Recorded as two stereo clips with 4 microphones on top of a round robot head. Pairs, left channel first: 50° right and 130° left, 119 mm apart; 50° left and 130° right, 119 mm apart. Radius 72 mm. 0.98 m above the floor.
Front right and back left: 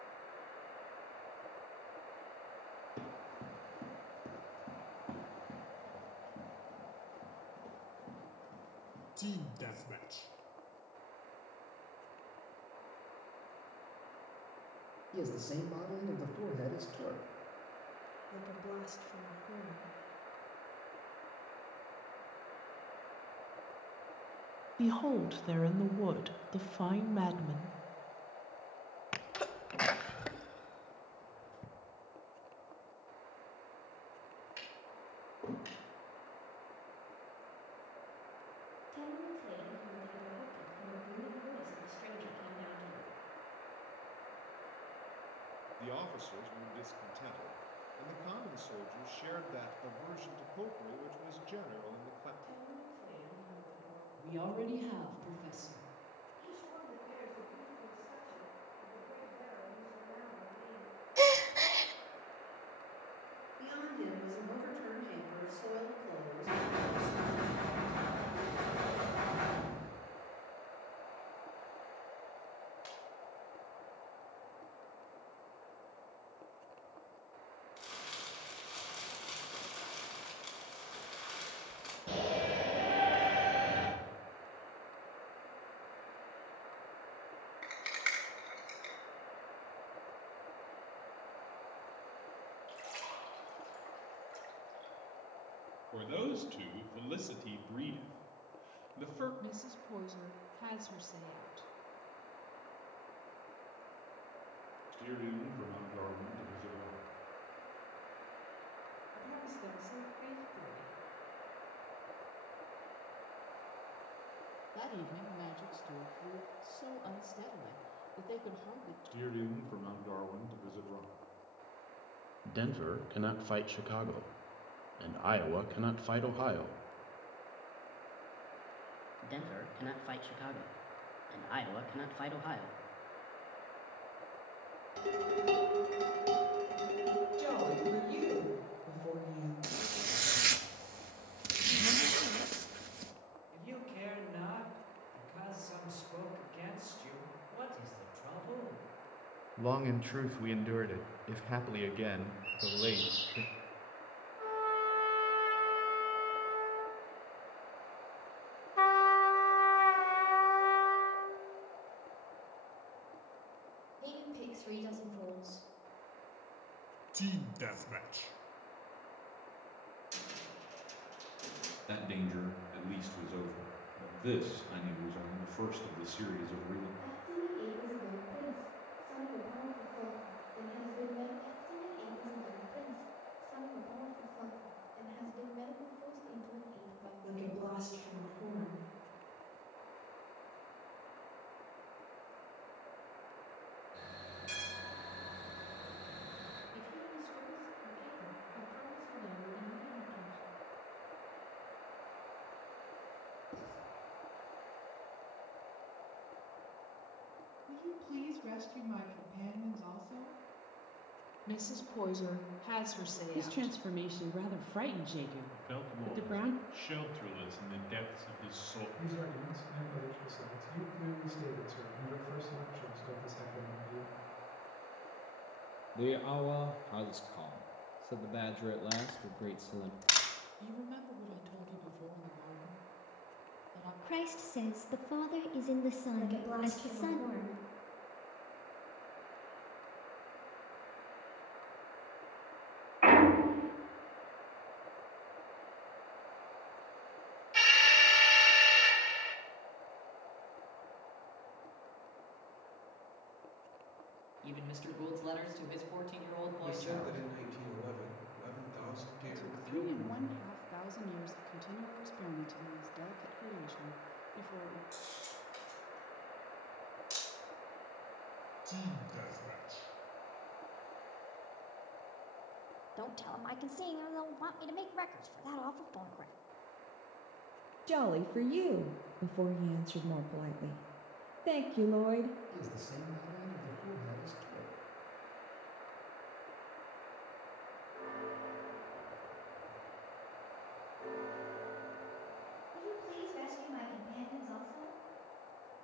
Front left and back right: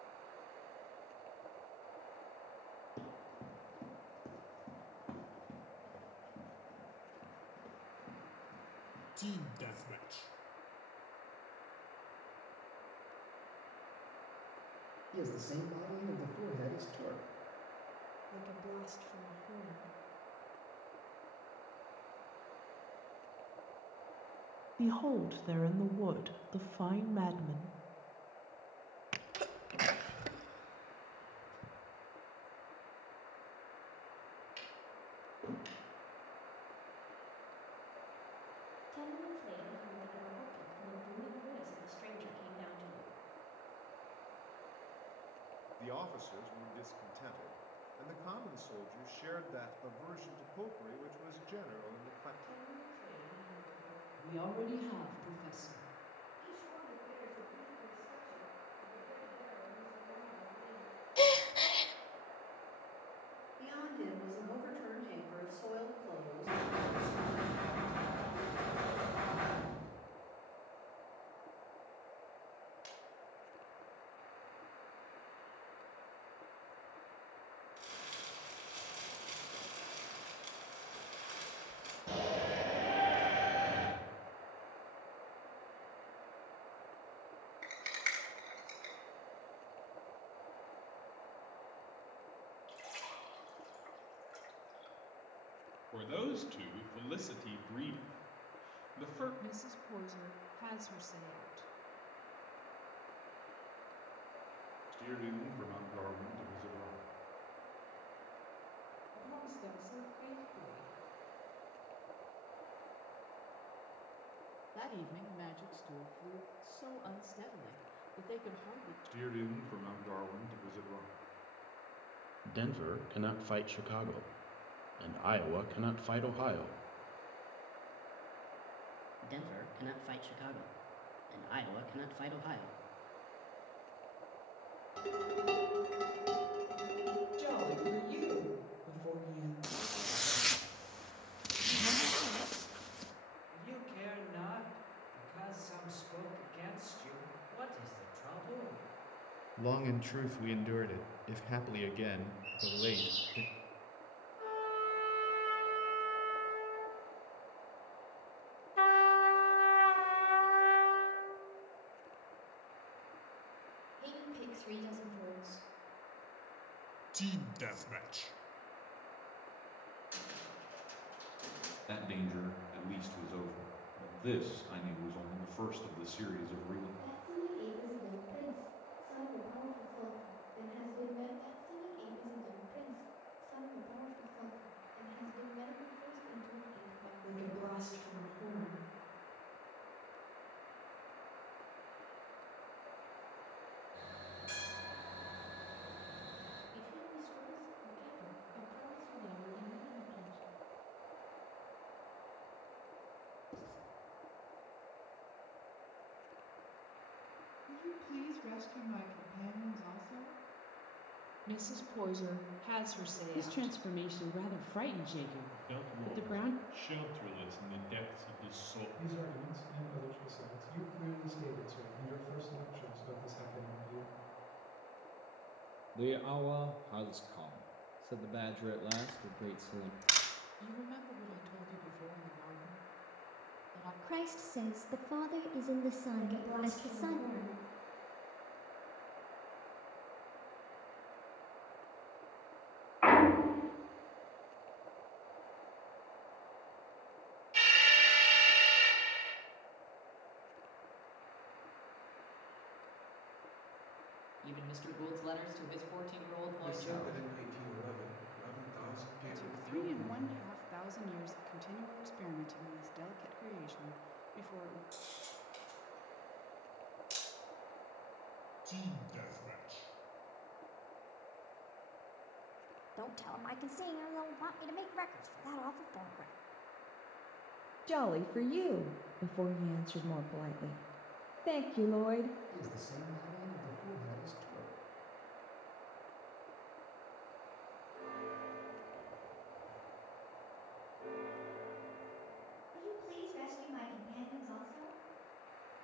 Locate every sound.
3.0 s running footsteps: 115° left, 1.9 m; by 9.1 s 160° left, 5 m
9.2 s a man speaking: 5° left, 0.5 m
15.1 s a man speaking: 150° right, 1.9 m
18.3 s a woman speaking: 110° right, 1.4 m
24.8 s a woman speaking: 150° right, 0.6 m
29.1 s a sneeze: 130° right, 0.5 m
34.6 s tapping: 160° right, 3.5 m
38.9 s a woman speaking: 140° left, 3 m
45.8 s a man speaking: 160° left, 1.1 m
52.4 s a woman speaking: 135° left, 4.5 m
54.2 s a woman speaking: 100° left, 3 m
56.4 s a woman speaking: 165° left, 5 m
61.2 s a gasp: 75° left, 0.6 m
63.6 s a woman speaking: 125° left, 4 m
66.5 s knocking: 155° left, 6 m
72.8 s a ringtone: 155° right, 4.5 m
77.8 s crumpling: 140° right, 3 m
82.1 s a shout: 170° left, 2.5 m
87.6 s a rattle: 150° right, 3.5 m
92.7 s a splash: 145° left, 2.5 m
95.9 s a man speaking: 140° left, 1.6 m
99.4 s a woman speaking: 175° left, 1.1 m
104.9 s a man speaking: 135° left, 2.5 m
109.1 s a woman speaking: 100° left, 3.5 m
114.8 s a woman speaking: 20° right, 0.7 m
119.0 s a man speaking: 40° right, 1.0 m
122.5 s a man speaking: straight behind, 0.7 m
129.2 s a man speaking: 130° right, 1.2 m
135.0 s dishes clattering: 145° left, 3 m
137.4 s a woman speaking: 175° right, 3.5 m
139.6 s a zipper: 135° left, 0.6 m
143.5 s a man speaking: 145° left, 3 m
149.6 s a man speaking: 55° left, 0.7 m
152.4 s a bird: 155° right, 6.5 m
154.4 s a trumpet: 155° right, 6.5 m
158.8 s a trumpet: 10° left, 0.8 m
164.0 s a woman speaking: 165° right, 3 m
167.1 s a man speaking: 150° left, 0.7 m
170.1 s a cupboard door: 155° left, 1.2 m
171.9 s a man speaking: 130° left, 1.6 m
177.0 s a woman speaking: 165° right, 4.5 m
181.4 s a woman speaking: 160° right, 5 m
187.2 s a woman speaking: 155° left, 3.5 m
193.9 s a bell: 155° left, 3 m
196.7 s a woman speaking: 155° right, 6 m
203.5 s writing: 140° left, 2.5 m
207.7 s a woman speaking: 90° left, 2.5 m
211.5 s a woman speaking: 95° right, 1.4 m
213.3 s a woman speaking: 90° left, 0.6 m
215.5 s a man speaking: 145° right, 1.7 m
219.0 s a man speaking: 155° right, 5.5 m
225.9 s a man speaking: 90° right, 0.5 m
228.9 s a camera shutter: 110° right, 1.5 m
230.6 s a woman speaking: 130° left, 1.5 m
234.0 s a woman speaking: 70° right, 0.6 m
236.2 s a woman speaking: 140° right, 2.5 m
243.0 s a clunk: 125° left, 0.6 m
247.5 s an alarm: 135° right, 2 m
254.4 s a man speaking: 95° left, 2.5 m
256.6 s a man speaking: 160° left, 3.5 m
259.3 s a woman speaking: 40° right, 0.7 m
264.9 s a camera shutter: 170° right, 4.5 m
268.6 s a man speaking: 170° right, 1.6 m
273.0 s a woman speaking: 5° right, 0.7 m
277.9 s a woman speaking: 130° left, 0.5 m
282.5 s a man speaking: 105° left, 3 m
287.9 s a bell: 165° right, 1.0 m
292.7 s a woman speaking: 155° right, 6.5 m